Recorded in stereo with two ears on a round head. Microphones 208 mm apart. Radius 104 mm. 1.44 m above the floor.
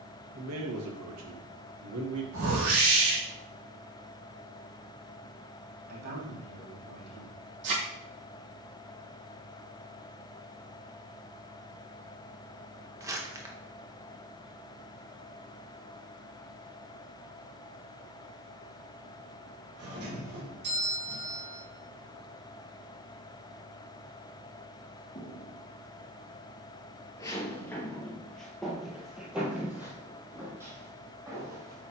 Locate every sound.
0.3 s a man speaking: 75° right (ahead or behind), 1.9 m; by 2.2 s 65° right (ahead or behind), 1.5 m
2.3 s a whoosh: 55° right (ahead or behind), 4 m
5.9 s a man speaking: 75° right (ahead or behind), 3.5 m
7.6 s a thud: 50° right (ahead or behind), 3.5 m
13.0 s crumpling: 15° right (ahead or behind), 0.9 m
19.8 s a doorbell: 70° right (ahead or behind), 4 m
25.1 s footsteps: 30° left (ahead or behind), 1.8 m; by 31.9 s 15° right (ahead or behind), 3 m